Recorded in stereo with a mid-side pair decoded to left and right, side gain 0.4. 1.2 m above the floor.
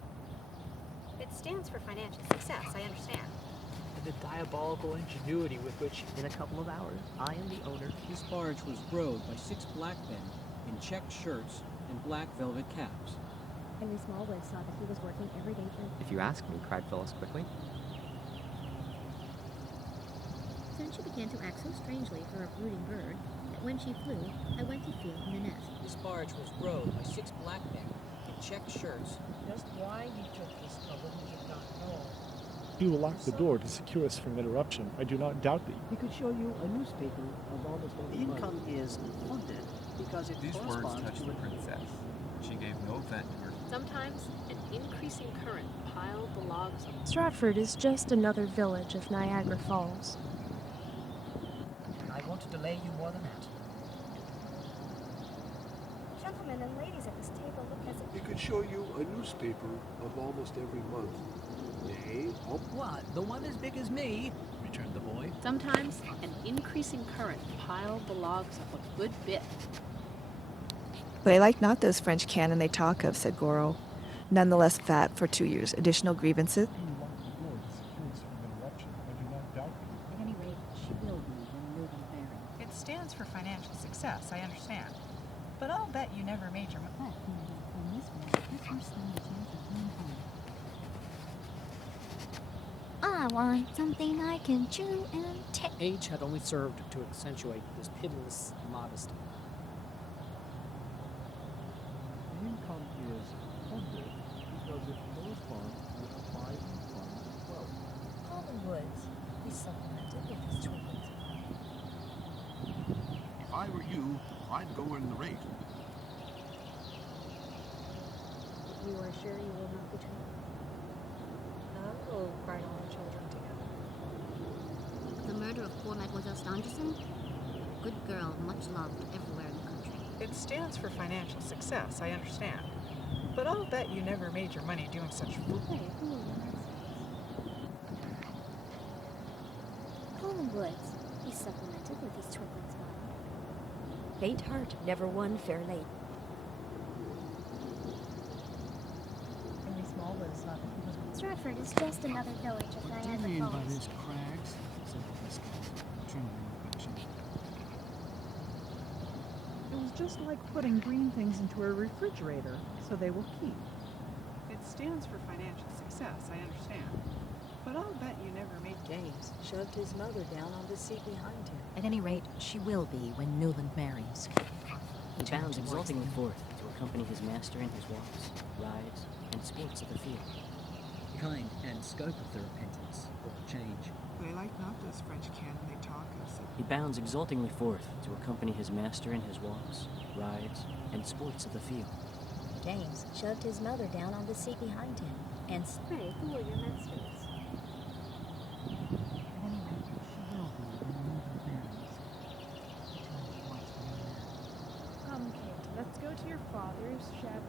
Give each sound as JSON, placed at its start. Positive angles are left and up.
{"t": 1.2, "sound": "a woman speaking", "azimuth_deg": 45}
{"t": 4.0, "sound": "a man speaking", "azimuth_deg": 15}
{"t": 6.2, "sound": "a man speaking", "azimuth_deg": -25}
{"t": 8.1, "sound": "a man speaking", "azimuth_deg": -5}
{"t": 13.8, "sound": "a woman speaking", "azimuth_deg": 65}
{"t": 16.0, "sound": "a man speaking", "azimuth_deg": -65}
{"t": 20.8, "sound": "a woman speaking", "azimuth_deg": -10}
{"t": 25.8, "sound": "a man speaking", "azimuth_deg": 55}
{"t": 29.5, "sound": "a woman speaking", "azimuth_deg": -55}
{"t": 32.8, "sound": "a man speaking", "azimuth_deg": -40}
{"t": 35.9, "sound": "a man speaking", "azimuth_deg": 20}
{"t": 38.1, "sound": "a man speaking", "azimuth_deg": 45}
{"t": 40.4, "sound": "a man speaking", "azimuth_deg": 60}
{"t": 43.7, "sound": "a woman speaking", "azimuth_deg": 55}
{"t": 47.1, "sound": "a woman speaking", "azimuth_deg": -30}
{"t": 52.1, "sound": "a man speaking", "azimuth_deg": -25}
{"t": 56.1, "sound": "a woman speaking", "azimuth_deg": 65}
{"t": 58.1, "sound": "a man speaking", "azimuth_deg": -25}
{"t": 62.7, "sound": "a man speaking", "azimuth_deg": -10}
{"t": 65.4, "sound": "a woman speaking", "azimuth_deg": -45}
{"t": 71.2, "sound": "a woman speaking", "azimuth_deg": -10}
{"t": 76.8, "sound": "a man speaking", "azimuth_deg": 35}
{"t": 80.1, "sound": "a woman speaking", "azimuth_deg": -55}
{"t": 82.6, "sound": "a woman speaking", "azimuth_deg": 50}
{"t": 87.0, "sound": "a woman speaking", "azimuth_deg": 55}
{"t": 93.0, "sound": "a woman speaking", "azimuth_deg": 45}
{"t": 95.8, "sound": "a man speaking", "azimuth_deg": 45}
{"t": 102.3, "sound": "a man speaking", "azimuth_deg": -15}
{"t": 108.2, "sound": "a woman speaking", "azimuth_deg": 50}
{"t": 113.4, "sound": "a man speaking", "azimuth_deg": -50}
{"t": 118.7, "sound": "a woman speaking", "azimuth_deg": 45}
{"t": 121.7, "sound": "a woman speaking", "azimuth_deg": -55}
{"t": 125.2, "sound": "a woman speaking", "azimuth_deg": 35}
{"t": 130.2, "sound": "a woman speaking", "azimuth_deg": 40}
{"t": 135.7, "sound": "a woman speaking", "azimuth_deg": -70}
{"t": 140.2, "sound": "a woman speaking", "azimuth_deg": -45}
{"t": 144.2, "sound": "a woman speaking", "azimuth_deg": -50}
{"t": 149.6, "sound": "a woman speaking", "azimuth_deg": 35}
{"t": 151.1, "sound": "a woman speaking", "azimuth_deg": 5}
{"t": 152.8, "sound": "a man speaking", "azimuth_deg": -15}
{"t": 159.7, "sound": "a woman speaking", "azimuth_deg": -70}
{"t": 164.5, "sound": "a woman speaking", "azimuth_deg": -55}
{"t": 168.8, "sound": "a woman speaking", "azimuth_deg": 55}
{"t": 171.8, "sound": "a woman speaking", "azimuth_deg": 45}
{"t": 175.2, "sound": "a man speaking", "azimuth_deg": 65}
{"t": 181.1, "sound": "a man speaking", "azimuth_deg": -15}
{"t": 184.2, "sound": "a woman speaking", "azimuth_deg": 5}
{"t": 186.6, "sound": "a man speaking", "azimuth_deg": 10}
{"t": 192.6, "sound": "a woman speaking", "azimuth_deg": 60}
{"t": 195.9, "sound": "a woman speaking", "azimuth_deg": 30}
{"t": 199.3, "sound": "a woman speaking", "azimuth_deg": -35}
{"t": 205.1, "sound": "a woman speaking", "azimuth_deg": -55}